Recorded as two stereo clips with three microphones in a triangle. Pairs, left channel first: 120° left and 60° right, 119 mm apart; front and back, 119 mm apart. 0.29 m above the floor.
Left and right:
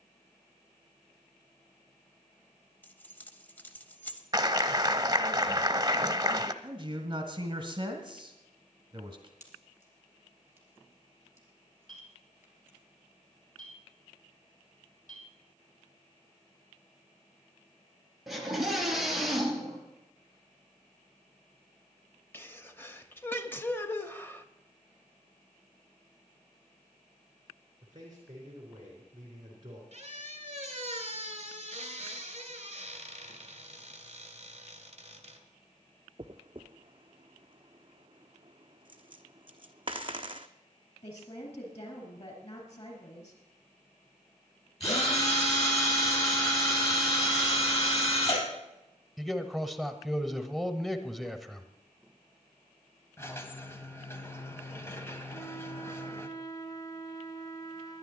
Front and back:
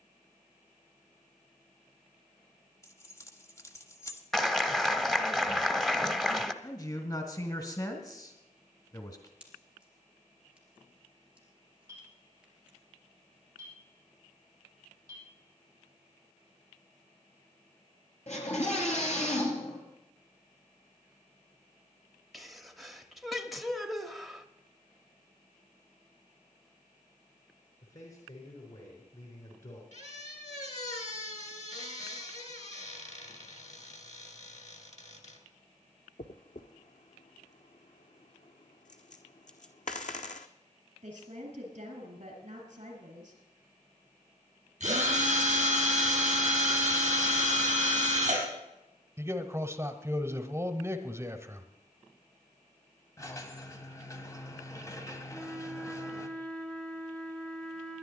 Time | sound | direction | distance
2.8 | keys jangling | 50° left | 1.2 m
4.3 | a clap | 85° right | 0.9 m
6.6 | a man speaking | 45° right | 1.7 m
9.4 | a pop | 100° left | 3 m
11.9 | a clink | 120° left | 5 m
18.3 | a scream | 30° left | 4.5 m
22.3 | a sneeze | 90° left | 0.9 m
27.8 | a man speaking | 5° right | 3.5 m
29.9 | a squeak | 25° right | 2 m
36.2 | a dropped coin | 10° right | 1.0 m
41.0 | a woman speaking | 150° left | 4.5 m
44.8 | a drill | 155° left | 4 m
49.2 | a man speaking | 150° right | 1.1 m
53.2 | a squeak | 55° left | 1.4 m
55.3 | a flute | 75° left | 0.9 m